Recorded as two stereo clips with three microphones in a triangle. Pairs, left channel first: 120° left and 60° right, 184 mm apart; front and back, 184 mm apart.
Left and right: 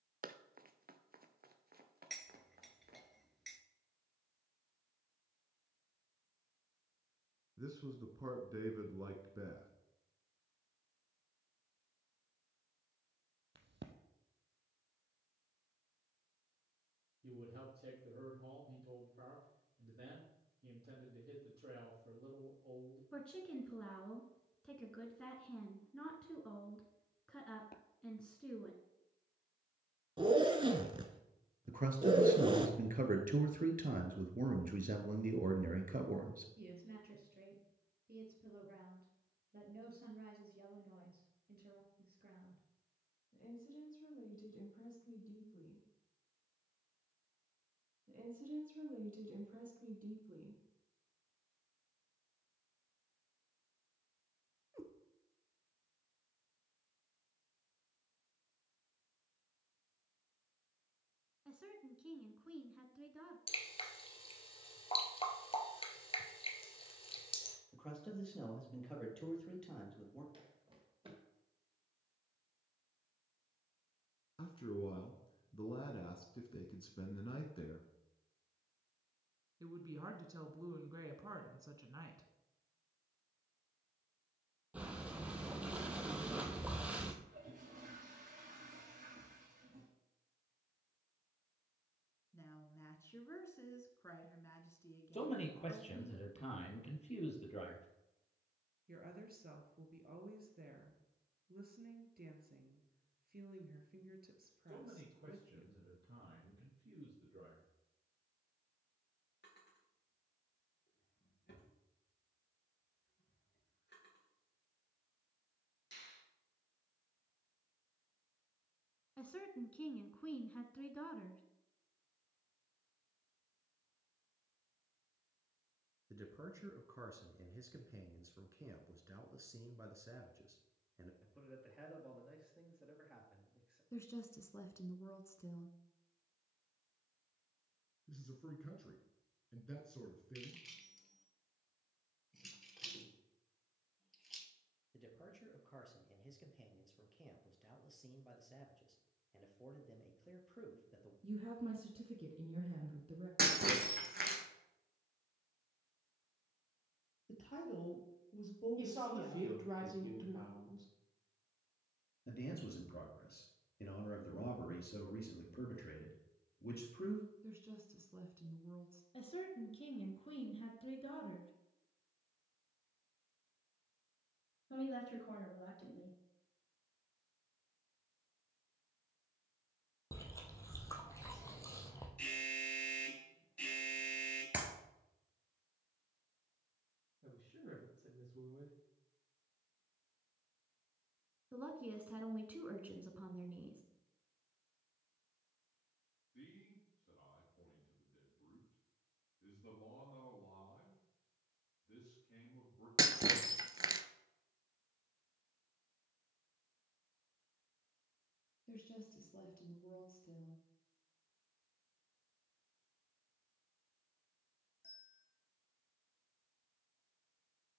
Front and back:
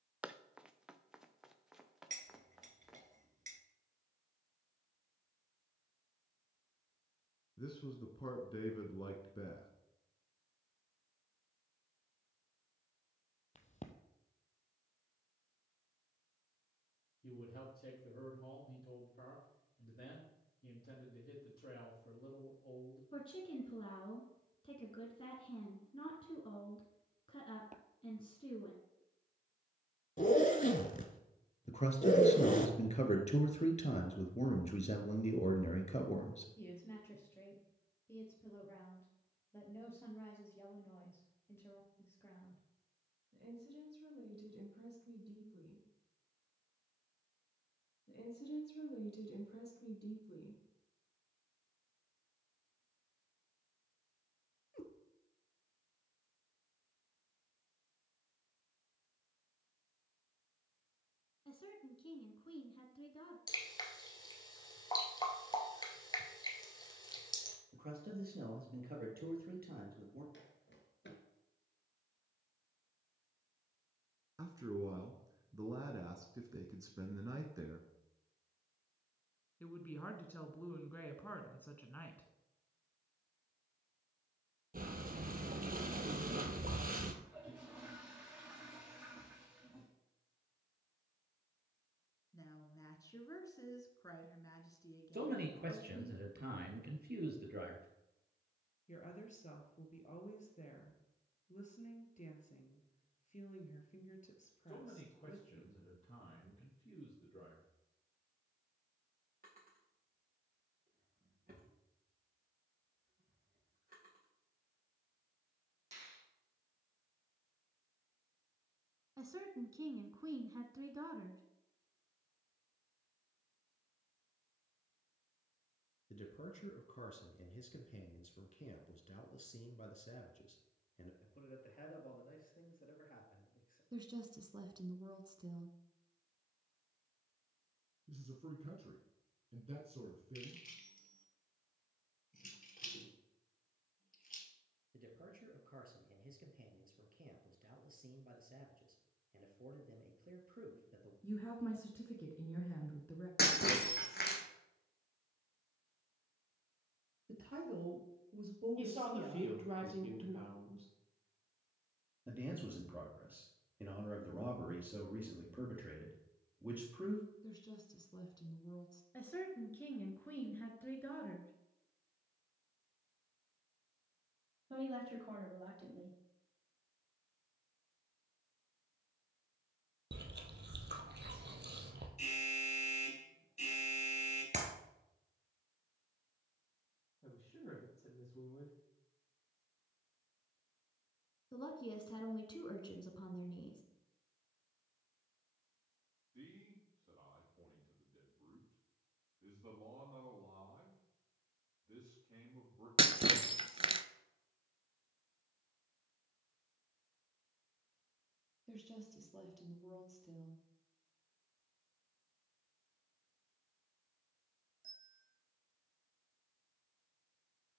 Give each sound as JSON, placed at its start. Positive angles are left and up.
{"t": 0.2, "sound": "running footsteps", "azimuth_deg": -95, "distance_m": 0.9}
{"t": 2.1, "sound": "cutlery clinking", "azimuth_deg": -150, "distance_m": 1.1}
{"t": 7.6, "sound": "a man speaking", "azimuth_deg": -15, "distance_m": 1.1}
{"t": 13.6, "sound": "a crack", "azimuth_deg": -50, "distance_m": 1.0}
{"t": 17.2, "sound": "a man speaking", "azimuth_deg": -35, "distance_m": 5.0}
{"t": 23.1, "sound": "a woman speaking", "azimuth_deg": 40, "distance_m": 1.7}
{"t": 27.7, "sound": "tapping", "azimuth_deg": 140, "distance_m": 0.8}
{"t": 30.2, "sound": "a zipper", "azimuth_deg": -10, "distance_m": 1.1}
{"t": 31.7, "sound": "a man speaking", "azimuth_deg": -40, "distance_m": 1.7}
{"t": 36.6, "sound": "a woman speaking", "azimuth_deg": -75, "distance_m": 3.5}
{"t": 43.3, "sound": "a woman speaking", "azimuth_deg": 160, "distance_m": 4.5}
{"t": 48.1, "sound": "a woman speaking", "azimuth_deg": -20, "distance_m": 4.0}
{"t": 54.7, "sound": "a cat meowing", "azimuth_deg": 10, "distance_m": 1.4}
{"t": 61.5, "sound": "a woman speaking", "azimuth_deg": 20, "distance_m": 1.6}
{"t": 63.5, "sound": "dripping", "azimuth_deg": 65, "distance_m": 1.4}
{"t": 67.7, "sound": "a man speaking", "azimuth_deg": -155, "distance_m": 3.5}
{"t": 70.3, "sound": "footsteps", "azimuth_deg": 0, "distance_m": 3.0}
{"t": 74.4, "sound": "a man speaking", "azimuth_deg": 130, "distance_m": 1.2}
{"t": 79.6, "sound": "a woman speaking", "azimuth_deg": -60, "distance_m": 1.3}
{"t": 84.7, "sound": "breathing", "azimuth_deg": -140, "distance_m": 1.3}
{"t": 87.2, "sound": "a toilet flushing", "azimuth_deg": -95, "distance_m": 3.5}
{"t": 92.3, "sound": "a woman speaking", "azimuth_deg": 55, "distance_m": 1.6}
{"t": 95.1, "sound": "a man speaking", "azimuth_deg": 170, "distance_m": 2.5}
{"t": 98.9, "sound": "a woman speaking", "azimuth_deg": -40, "distance_m": 2.5}
{"t": 104.7, "sound": "a man speaking", "azimuth_deg": -50, "distance_m": 4.5}
{"t": 109.4, "sound": "a drawer", "azimuth_deg": 140, "distance_m": 6.0}
{"t": 115.9, "sound": "a finger snap", "azimuth_deg": 130, "distance_m": 5.5}
{"t": 119.2, "sound": "a woman speaking", "azimuth_deg": -175, "distance_m": 1.0}
{"t": 126.1, "sound": "a man speaking", "azimuth_deg": 5, "distance_m": 1.4}
{"t": 131.2, "sound": "a man speaking", "azimuth_deg": 25, "distance_m": 3.0}
{"t": 133.9, "sound": "a woman speaking", "azimuth_deg": 170, "distance_m": 1.1}
{"t": 138.1, "sound": "a man speaking", "azimuth_deg": -155, "distance_m": 1.4}
{"t": 140.3, "sound": "keys jangling", "azimuth_deg": 30, "distance_m": 2.0}
{"t": 144.9, "sound": "a man speaking", "azimuth_deg": -150, "distance_m": 2.5}
{"t": 151.2, "sound": "a woman speaking", "azimuth_deg": -65, "distance_m": 1.8}
{"t": 153.4, "sound": "breaking glass", "azimuth_deg": -30, "distance_m": 2.5}
{"t": 157.3, "sound": "a woman speaking", "azimuth_deg": 160, "distance_m": 3.0}
{"t": 158.8, "sound": "a woman speaking", "azimuth_deg": -125, "distance_m": 3.0}
{"t": 162.3, "sound": "a man speaking", "azimuth_deg": 100, "distance_m": 3.0}
{"t": 167.4, "sound": "a woman speaking", "azimuth_deg": -5, "distance_m": 1.6}
{"t": 169.1, "sound": "a woman speaking", "azimuth_deg": 75, "distance_m": 2.5}
{"t": 174.7, "sound": "a woman speaking", "azimuth_deg": 125, "distance_m": 4.5}
{"t": 180.1, "sound": "chewing", "azimuth_deg": -165, "distance_m": 1.5}
{"t": 182.2, "sound": "an alarm", "azimuth_deg": 35, "distance_m": 3.5}
{"t": 184.5, "sound": "a clap", "azimuth_deg": -140, "distance_m": 2.0}
{"t": 187.2, "sound": "a man speaking", "azimuth_deg": -55, "distance_m": 5.0}
{"t": 191.5, "sound": "a woman speaking", "azimuth_deg": 10, "distance_m": 1.6}
{"t": 196.3, "sound": "a man speaking", "azimuth_deg": 135, "distance_m": 6.5}
{"t": 203.0, "sound": "breaking glass", "azimuth_deg": -125, "distance_m": 0.6}
{"t": 208.7, "sound": "a woman speaking", "azimuth_deg": 90, "distance_m": 2.5}
{"t": 214.8, "sound": "a bell", "azimuth_deg": 140, "distance_m": 2.0}